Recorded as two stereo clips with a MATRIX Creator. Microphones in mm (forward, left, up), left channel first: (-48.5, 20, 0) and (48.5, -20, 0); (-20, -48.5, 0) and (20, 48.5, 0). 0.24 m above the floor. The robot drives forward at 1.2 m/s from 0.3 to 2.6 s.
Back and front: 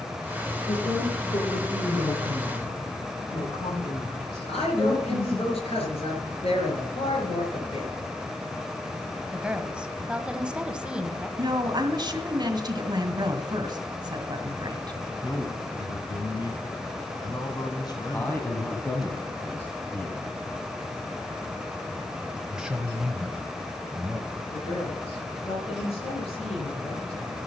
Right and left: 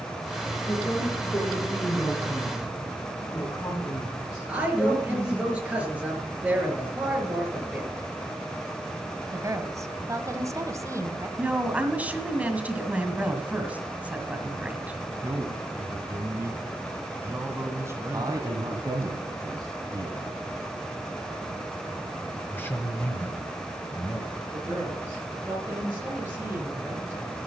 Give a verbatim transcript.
Is there anything you'd like to do? I don't think those cousins out there are far more than the girls felt that instead of seeing it. No, I must surely manage to get my umbrella first, said Button Bright. Oh, I am not done with it. Show me the girls felt that instead of seeing it.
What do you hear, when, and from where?
0.7 s a woman speaking: 170° right, 6 m; by 5.5 s 175° right, 8.5 m
4.5 s a man speaking: 145° left, 5 m
9.3 s a woman speaking: 50° left, 1.4 m
11.4 s a woman speaking: 5° right, 2 m
15.2 s a man speaking: 125° left, 2 m
18.1 s a man speaking: 95° left, 1.9 m
22.5 s a man speaking: 90° right, 1.3 m
24.5 s a woman speaking: 140° left, 8 m